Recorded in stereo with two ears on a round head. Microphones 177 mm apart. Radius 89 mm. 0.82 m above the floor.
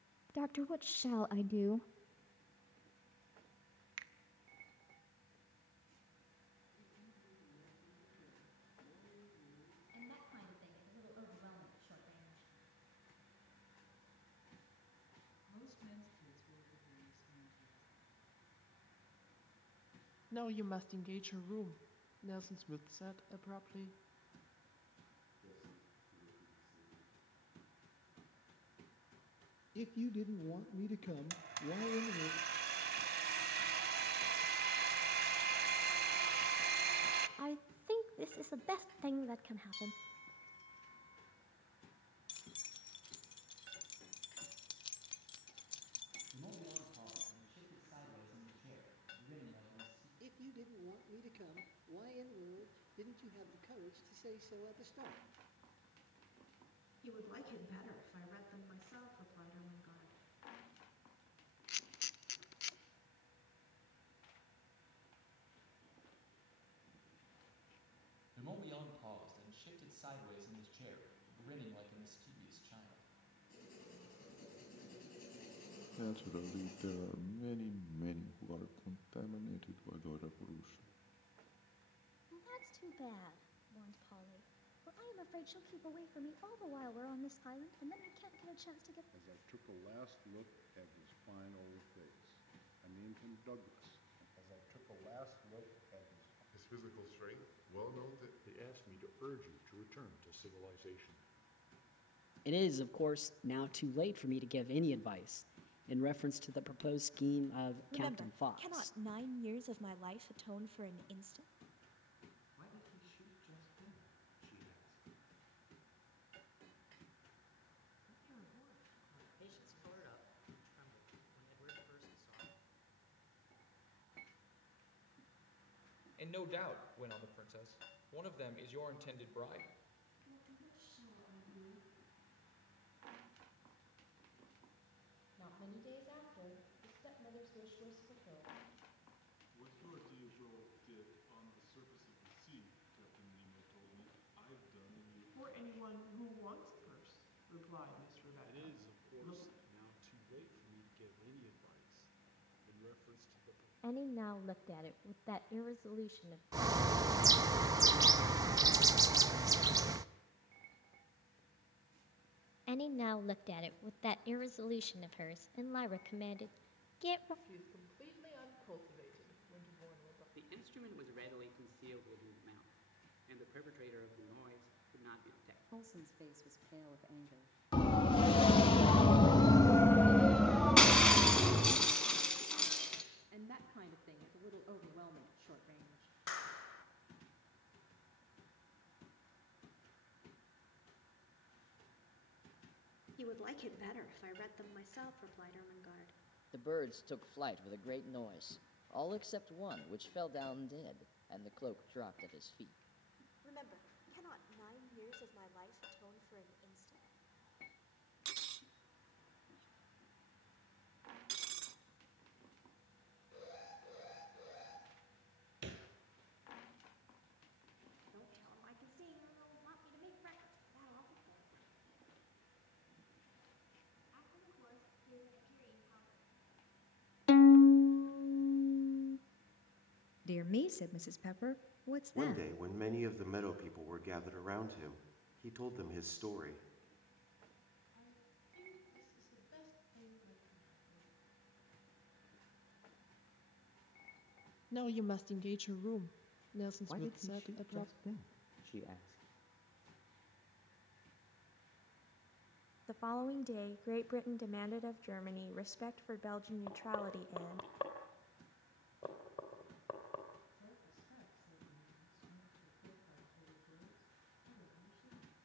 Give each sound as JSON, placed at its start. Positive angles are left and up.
{"t": 0.3, "sound": "a woman speaking", "side_deg": 10, "distance_m": 0.5}
{"t": 4.0, "sound": "a finger snap", "side_deg": -65, "distance_m": 0.9}
{"t": 6.7, "sound": "a man speaking", "side_deg": 70, "distance_m": 9.0}
{"t": 9.9, "sound": "a woman speaking", "side_deg": -65, "distance_m": 4.0}
{"t": 15.5, "sound": "a woman speaking", "side_deg": 55, "distance_m": 6.0}
{"t": 20.3, "sound": "a woman speaking", "side_deg": 10, "distance_m": 0.8}
{"t": 25.4, "sound": "a man speaking", "side_deg": -45, "distance_m": 9.0}
{"t": 29.8, "sound": "a man speaking", "side_deg": 35, "distance_m": 1.2}
{"t": 31.3, "sound": "a blender", "side_deg": -50, "distance_m": 1.0}
{"t": 37.4, "sound": "a woman speaking", "side_deg": -10, "distance_m": 0.9}
{"t": 39.7, "sound": "a bell", "side_deg": 35, "distance_m": 3.5}
{"t": 42.3, "sound": "keys jangling", "side_deg": 25, "distance_m": 0.7}
{"t": 46.3, "sound": "a man speaking", "side_deg": -35, "distance_m": 6.5}
{"t": 50.2, "sound": "a man speaking", "side_deg": -50, "distance_m": 1.7}
{"t": 57.0, "sound": "a woman speaking", "side_deg": 65, "distance_m": 8.5}
{"t": 61.7, "sound": "a camera shutter", "side_deg": 55, "distance_m": 0.6}
{"t": 68.4, "sound": "a man speaking", "side_deg": -25, "distance_m": 6.0}
{"t": 73.5, "sound": "writing", "side_deg": 45, "distance_m": 8.0}
{"t": 76.0, "sound": "a man speaking", "side_deg": 30, "distance_m": 1.4}
{"t": 82.3, "sound": "a woman speaking", "side_deg": 20, "distance_m": 1.2}
{"t": 89.1, "sound": "a man speaking", "side_deg": -60, "distance_m": 1.2}
{"t": 94.4, "sound": "a man speaking", "side_deg": -15, "distance_m": 4.0}
{"t": 96.5, "sound": "a man speaking", "side_deg": 75, "distance_m": 3.0}
{"t": 98.5, "sound": "a man speaking", "side_deg": 10, "distance_m": 2.5}
{"t": 102.5, "sound": "a man speaking", "side_deg": 40, "distance_m": 0.7}
{"t": 107.9, "sound": "a woman speaking", "side_deg": -30, "distance_m": 0.7}
{"t": 112.6, "sound": "a man speaking", "side_deg": 60, "distance_m": 8.5}
{"t": 118.1, "sound": "a woman speaking", "side_deg": 20, "distance_m": 6.5}
{"t": 119.4, "sound": "a man speaking", "side_deg": 80, "distance_m": 2.5}
{"t": 126.2, "sound": "a man speaking", "side_deg": 35, "distance_m": 2.5}
{"t": 130.2, "sound": "a woman speaking", "side_deg": -45, "distance_m": 8.0}
{"t": 135.4, "sound": "a woman speaking", "side_deg": 20, "distance_m": 4.5}
{"t": 139.5, "sound": "a man speaking", "side_deg": 30, "distance_m": 7.5}
{"t": 145.3, "sound": "a woman speaking", "side_deg": 80, "distance_m": 6.0}
{"t": 148.4, "sound": "a man speaking", "side_deg": -80, "distance_m": 2.0}
{"t": 153.8, "sound": "a woman speaking", "side_deg": 10, "distance_m": 0.7}
{"t": 156.5, "sound": "a bird", "side_deg": -20, "distance_m": 0.6}
{"t": 162.7, "sound": "a woman speaking", "side_deg": 30, "distance_m": 0.6}
{"t": 167.4, "sound": "a woman speaking", "side_deg": 5, "distance_m": 3.0}
{"t": 170.3, "sound": "a man speaking", "side_deg": -60, "distance_m": 3.0}
{"t": 175.7, "sound": "a woman speaking", "side_deg": -15, "distance_m": 1.3}
{"t": 177.7, "sound": "a siren", "side_deg": 25, "distance_m": 2.0}
{"t": 180.8, "sound": "breaking glass", "side_deg": 5, "distance_m": 3.0}
{"t": 183.3, "sound": "a woman speaking", "side_deg": -50, "distance_m": 1.7}
{"t": 186.3, "sound": "a clap", "side_deg": 75, "distance_m": 3.0}
{"t": 193.2, "sound": "a woman speaking", "side_deg": 50, "distance_m": 2.5}
{"t": 196.5, "sound": "a man speaking", "side_deg": 25, "distance_m": 0.6}
{"t": 203.4, "sound": "a woman speaking", "side_deg": 20, "distance_m": 2.0}
{"t": 208.2, "sound": "cutlery clinking", "side_deg": -70, "distance_m": 0.7}
{"t": 213.3, "sound": "an alarm", "side_deg": 50, "distance_m": 9.0}
{"t": 215.6, "sound": "a thud", "side_deg": -60, "distance_m": 2.5}
{"t": 218.1, "sound": "a woman speaking", "side_deg": -65, "distance_m": 3.0}
{"t": 224.1, "sound": "a woman speaking", "side_deg": 75, "distance_m": 9.5}
{"t": 227.3, "sound": "a violin", "side_deg": 60, "distance_m": 0.5}
{"t": 230.2, "sound": "a woman speaking", "side_deg": 60, "distance_m": 0.8}
{"t": 232.2, "sound": "a man speaking", "side_deg": -10, "distance_m": 2.5}
{"t": 237.9, "sound": "a woman speaking", "side_deg": 70, "distance_m": 6.5}
{"t": 244.7, "sound": "a woman speaking", "side_deg": 30, "distance_m": 0.5}
{"t": 246.9, "sound": "a man speaking", "side_deg": 15, "distance_m": 0.8}
{"t": 252.9, "sound": "a woman speaking", "side_deg": 15, "distance_m": 0.8}
{"t": 256.7, "sound": "knocking", "side_deg": 25, "distance_m": 3.0}
{"t": 260.5, "sound": "a woman speaking", "side_deg": 85, "distance_m": 5.0}